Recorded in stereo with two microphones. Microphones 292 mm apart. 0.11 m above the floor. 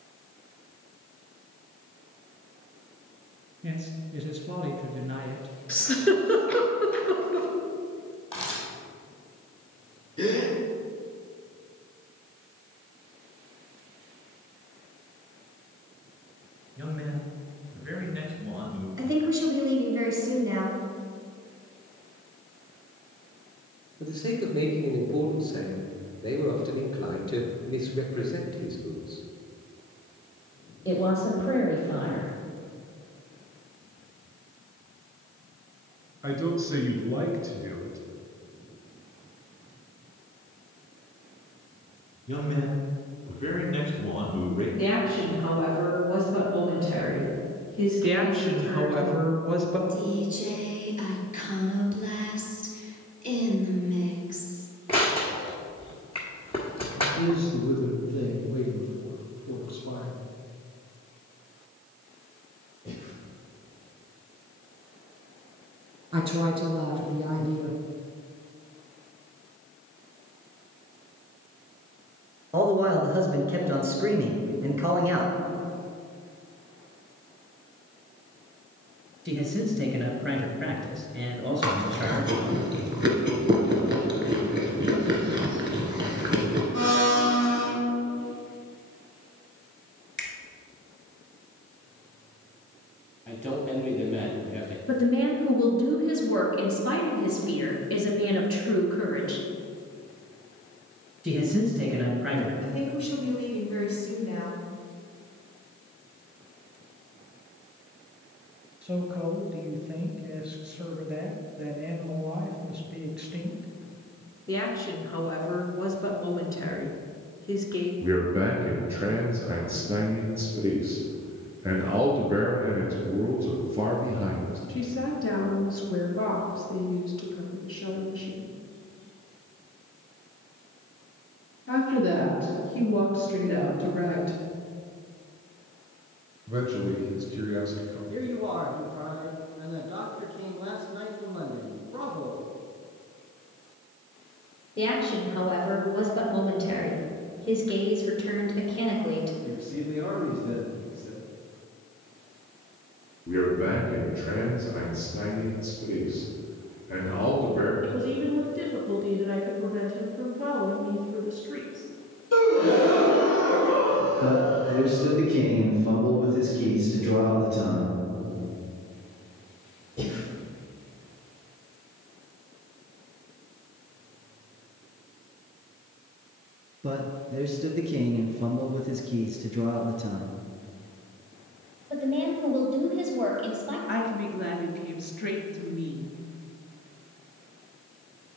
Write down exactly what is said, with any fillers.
Hence, it is folly to deny it. Young man, the very next one... I think we shall be leaving very soon now. For the sake of making an important sale, they were often inclined to misrepresent his goods. It was a prairie fire. I don't say you'd like to do it. Young man, the very next one who raped... The action, however, was but momentary. His the action, however, was but... D J Iconoblast in the mix. What is the withered thing waiting for your expiring? I tried to laugh at the idea. All the while the husband kept on screaming and calling out. She has since taken up private practice and also in charge. I don't envy the men who have it. But the man who will do his work in spite of his fear is a man of true courage. She has since taken up private. I think we shall be leaving very soon now. So cold, do you think, asks Sir Radak, that animal life must be extinct? The action, however, was but momentary. His gait... We are back in trans-Einsteinian space, and Aldebaran and its worlds are far behind us. She sat down on the square box they used to cover the shuttle machine. After that, he walked straight out to write. Eventually, his curiosity caught. Here you are, incarnate, and the doctor came last night from London. Bravo! The action, however, was but momentary. His gaze returned mechanically to... You've seen the armies then, he said. We are back in trans-Einsteinian space, and Aldebaran... It was even with difficulty that I could prevent him from following me through the streets. But there stood the king and fumbled with his keys to draw out the time. But there stood the king and fumbled with his keys to draw out the time. But the man who will do his work in spite... I can be glad you came straight to me.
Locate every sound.
3.6 s a man speaking: 20° right (ahead or behind), 1.3 m
5.7 s a giggle: 5° left (ahead or behind), 1.1 m
8.3 s a camera shutter: 5° left (ahead or behind), 2 m
10.2 s a gasp: 15° left (ahead or behind), 1.3 m
16.8 s a man speaking: 5° right (ahead or behind), 1.7 m
19.0 s a woman speaking: 15° right (ahead or behind), 1.4 m
24.0 s a man speaking: 15° left (ahead or behind), 1.4 m
30.9 s a woman speaking: 15° left (ahead or behind), 2 m
36.2 s a man speaking: 10° right (ahead or behind), 1.1 m
42.3 s a man speaking: 25° left (ahead or behind), 1.2 m
44.8 s a woman speaking: 50° left (ahead or behind), 2.5 m
48.0 s a woman speaking: centre (ahead or behind), 1.2 m
49.9 s a woman speaking: 25° left (ahead or behind), 2.0 m
54.9 s crushing: 20° left (ahead or behind), 1.7 m
57.0 s a man speaking: 65° left (ahead or behind), 2.5 m
62.9 s breathing: 20° left (ahead or behind), 2.0 m
66.1 s a woman speaking: 20° right (ahead or behind), 1.5 m
72.5 s a man speaking: 10° right (ahead or behind), 1.2 m
79.2 s a man speaking: centre (ahead or behind), 1.3 m
81.6 s chewing: 15° right (ahead or behind), 1.6 m
86.7 s a blender: 40° left (ahead or behind), 2.5 m
90.2 s a finger snap: 40° left (ahead or behind), 1.2 m
93.3 s a man speaking: 5° left (ahead or behind), 2.5 m
94.9 s a woman speaking: 50° left (ahead or behind), 1.6 m
101.2 s a man speaking: centre (ahead or behind), 1.8 m
102.6 s a woman speaking: 50° left (ahead or behind), 2.5 m
108.8 s a man speaking: 5° right (ahead or behind), 1.4 m
114.5 s a woman speaking: 10° left (ahead or behind), 1.1 m
118.0 s a man speaking: 10° right (ahead or behind), 2 m
124.7 s a woman speaking: 50° left (ahead or behind), 1.7 m
131.7 s a woman speaking: 40° left (ahead or behind), 2.5 m
136.5 s a man speaking: 15° right (ahead or behind), 1.3 m
138.1 s a man speaking: 20° right (ahead or behind), 1.2 m
144.8 s a woman speaking: 20° left (ahead or behind), 1.8 m
149.4 s a man speaking: 30° left (ahead or behind), 1.6 m
153.3 s a man speaking: 30° left (ahead or behind), 1.9 m
157.8 s a woman speaking: 5° right (ahead or behind), 1.7 m
162.3 s a gasp: 55° left (ahead or behind), 2 m
164.2 s a man speaking: 35° left (ahead or behind), 2 m
170.0 s breathing: 10° left (ahead or behind), 2.0 m
176.8 s a man speaking: 20° right (ahead or behind), 1.3 m
181.9 s a woman speaking: centre (ahead or behind), 2 m
183.9 s a woman speaking: 35° left (ahead or behind), 1.3 m